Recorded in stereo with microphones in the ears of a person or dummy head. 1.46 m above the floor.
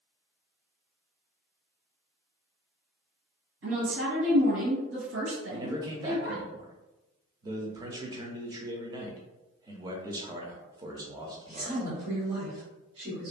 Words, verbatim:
And on Saturday morning, the first thing, they never came back anymore. The prince returned to the tree every night and wept his heart out for his lost love. Silent for your life. She was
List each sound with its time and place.
3.6 s a woman speaking: 80° right, 1.6 m
5.5 s a man speaking: 15° right (ahead or behind), 0.5 m
11.5 s a woman speaking: 35° right (ahead or behind), 1.6 m